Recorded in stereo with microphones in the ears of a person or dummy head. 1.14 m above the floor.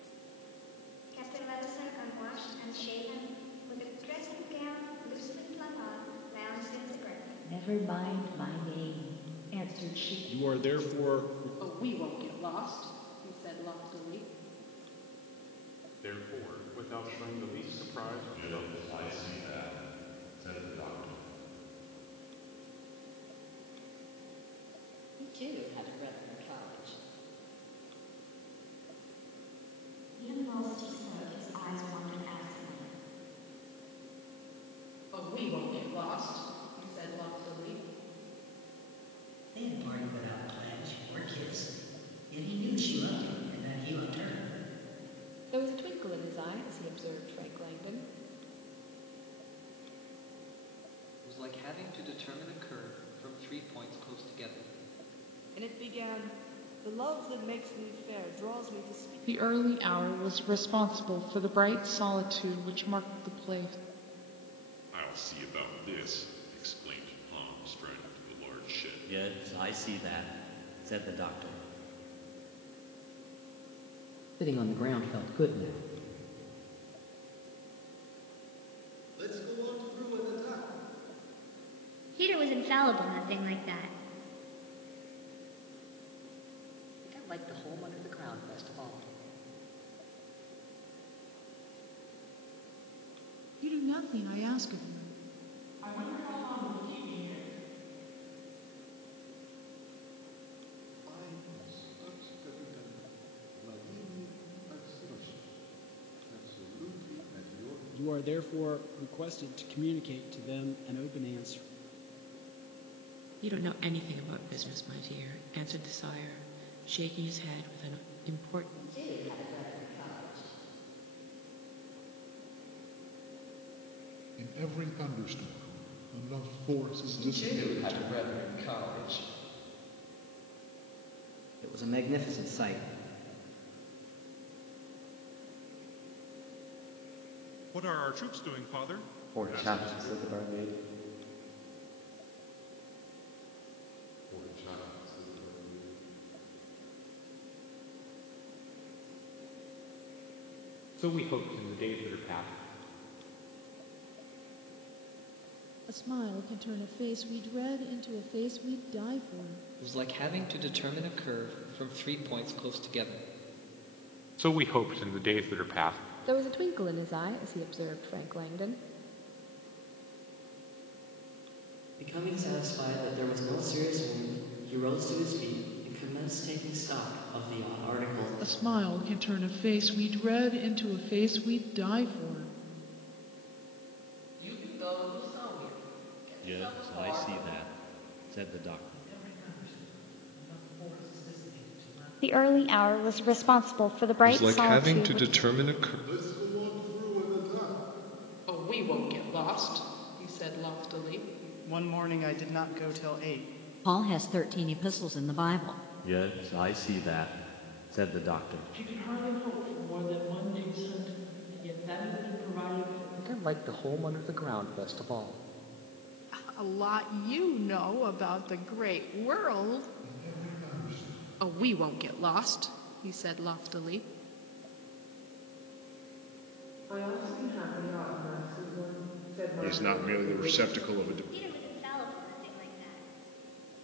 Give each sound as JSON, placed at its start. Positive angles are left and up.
{"t": 1.1, "sound": "a woman speaking", "side_deg": 80, "distance_m": 4.0}
{"t": 7.5, "sound": "a woman speaking", "side_deg": 15, "distance_m": 1.9}
{"t": 10.3, "sound": "a man speaking", "side_deg": 45, "distance_m": 1.4}
{"t": 11.6, "sound": "a woman speaking", "side_deg": 25, "distance_m": 1.9}
{"t": 16.0, "sound": "a man speaking", "side_deg": 15, "distance_m": 3.5}
{"t": 18.3, "sound": "a man speaking", "side_deg": 40, "distance_m": 8.0}
{"t": 25.2, "sound": "a woman speaking", "side_deg": -35, "distance_m": 2.5}
{"t": 30.2, "sound": "a woman speaking", "side_deg": 60, "distance_m": 8.0}
{"t": 35.1, "sound": "a woman speaking", "side_deg": 25, "distance_m": 5.5}
{"t": 39.5, "sound": "a man speaking", "side_deg": -65, "distance_m": 6.5}
{"t": 45.5, "sound": "a woman speaking", "side_deg": -30, "distance_m": 2.0}
{"t": 51.2, "sound": "a man speaking", "side_deg": 5, "distance_m": 3.0}
{"t": 55.6, "sound": "a woman speaking", "side_deg": -30, "distance_m": 1.4}
{"t": 59.3, "sound": "a woman speaking", "side_deg": -30, "distance_m": 1.3}
{"t": 64.9, "sound": "a man speaking", "side_deg": -60, "distance_m": 2.0}
{"t": 69.1, "sound": "a man speaking", "side_deg": -50, "distance_m": 1.7}
{"t": 74.4, "sound": "a man speaking", "side_deg": 25, "distance_m": 1.4}
{"t": 79.2, "sound": "a man speaking", "side_deg": -65, "distance_m": 4.5}
{"t": 82.2, "sound": "a woman speaking", "side_deg": -55, "distance_m": 1.5}
{"t": 87.0, "sound": "a man speaking", "side_deg": 0, "distance_m": 3.5}
{"t": 93.6, "sound": "a woman speaking", "side_deg": -85, "distance_m": 1.2}
{"t": 95.8, "sound": "a woman speaking", "side_deg": -25, "distance_m": 8.5}
{"t": 101.1, "sound": "a man speaking", "side_deg": -20, "distance_m": 2.5}
{"t": 107.9, "sound": "a man speaking", "side_deg": 25, "distance_m": 0.6}
{"t": 113.4, "sound": "a woman speaking", "side_deg": -65, "distance_m": 1.0}
{"t": 118.8, "sound": "a woman speaking", "side_deg": 40, "distance_m": 4.0}
{"t": 124.4, "sound": "a man speaking", "side_deg": -35, "distance_m": 1.1}
{"t": 127.2, "sound": "a woman speaking", "side_deg": 25, "distance_m": 5.5}
{"t": 131.6, "sound": "a man speaking", "side_deg": -55, "distance_m": 1.6}
{"t": 137.7, "sound": "a man speaking", "side_deg": 60, "distance_m": 0.9}
{"t": 139.3, "sound": "a man speaking", "side_deg": -15, "distance_m": 2.0}
{"t": 144.3, "sound": "a man speaking", "side_deg": 80, "distance_m": 4.5}
{"t": 151.0, "sound": "a man speaking", "side_deg": 40, "distance_m": 1.3}
{"t": 155.9, "sound": "a woman speaking", "side_deg": -25, "distance_m": 0.6}
{"t": 159.8, "sound": "a man speaking", "side_deg": -40, "distance_m": 1.6}
{"t": 164.4, "sound": "a man speaking", "side_deg": -10, "distance_m": 0.8}
{"t": 166.3, "sound": "a woman speaking", "side_deg": -25, "distance_m": 0.6}
{"t": 172.0, "sound": "a man speaking", "side_deg": -40, "distance_m": 3.0}
{"t": 178.4, "sound": "a woman speaking", "side_deg": -10, "distance_m": 1.5}
{"t": 184.4, "sound": "a woman speaking", "side_deg": -20, "distance_m": 5.0}
{"t": 186.4, "sound": "a man speaking", "side_deg": -50, "distance_m": 0.8}
{"t": 188.9, "sound": "a man speaking", "side_deg": 15, "distance_m": 4.5}
{"t": 192.2, "sound": "a woman speaking", "side_deg": 25, "distance_m": 0.6}
{"t": 194.2, "sound": "a man speaking", "side_deg": -55, "distance_m": 0.9}
{"t": 196.1, "sound": "a man speaking", "side_deg": -60, "distance_m": 3.5}
{"t": 198.5, "sound": "a woman speaking", "side_deg": 45, "distance_m": 3.5}
{"t": 201.7, "sound": "a man speaking", "side_deg": 65, "distance_m": 1.3}
{"t": 203.8, "sound": "a woman speaking", "side_deg": 5, "distance_m": 0.6}
{"t": 206.0, "sound": "a man speaking", "side_deg": 60, "distance_m": 1.0}
{"t": 208.7, "sound": "a woman speaking", "side_deg": -5, "distance_m": 8.5}
{"t": 213.2, "sound": "a man speaking", "side_deg": -20, "distance_m": 1.1}
{"t": 216.3, "sound": "a woman speaking", "side_deg": 60, "distance_m": 0.9}
{"t": 220.0, "sound": "a man speaking", "side_deg": -45, "distance_m": 4.0}
{"t": 221.4, "sound": "a woman speaking", "side_deg": -75, "distance_m": 0.7}
{"t": 226.9, "sound": "a woman speaking", "side_deg": -10, "distance_m": 5.0}
{"t": 229.6, "sound": "a man speaking", "side_deg": -55, "distance_m": 1.1}
{"t": 231.3, "sound": "a woman speaking", "side_deg": 60, "distance_m": 4.0}